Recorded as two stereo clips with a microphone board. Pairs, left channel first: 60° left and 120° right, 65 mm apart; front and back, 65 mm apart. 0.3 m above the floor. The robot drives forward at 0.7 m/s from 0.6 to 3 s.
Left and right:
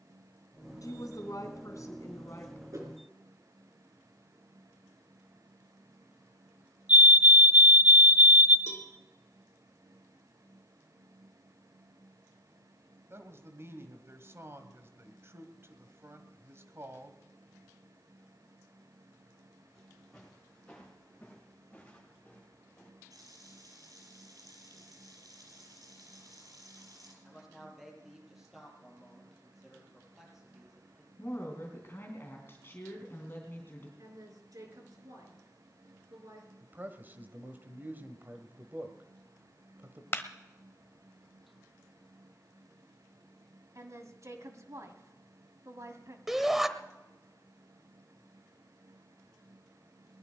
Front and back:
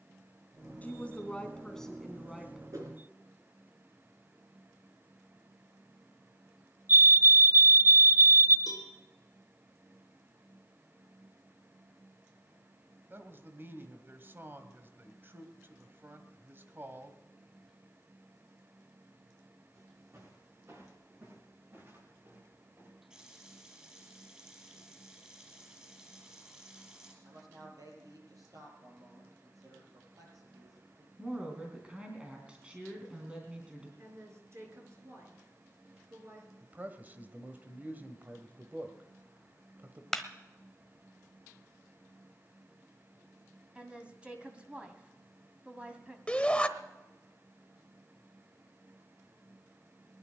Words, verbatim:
She was the right person in the right place. That was the meaning of their song as they trooped to the front of his call. I must now beg leave to stop one moment to consider perplexities. Moreover, the kind act cheered and led me through. And as Jacob's wife, the wife. The preface is the most amusing part of the book. But the And as Jacob's wife, the wife. What?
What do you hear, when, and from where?
0.8 s a woman speaking: 65° left, 2.5 m; by 2.6 s 95° left, 2 m
2.7 s a whoosh: 150° right, 4.5 m
6.9 s a fire alarm: 170° right, 2.5 m
8.7 s a cowbell: 20° left, 1.6 m
13.1 s a man speaking: 140° right, 1.5 m
19.8 s footsteps: 140° left, 8 m; by 22.9 s 125° left, 8.5 m
23.1 s a running tap: 105° right, 5 m
27.2 s a man speaking: 155° left, 6.5 m
31.2 s a woman speaking: 110° left, 3.5 m
34.0 s a woman speaking: 135° right, 4.5 m
36.6 s a man speaking: 145° right, 1.6 m
40.1 s a clap: 80° left, 1.1 m
43.8 s a woman speaking: 110° right, 2 m
46.3 s a shout: 45° right, 1.1 m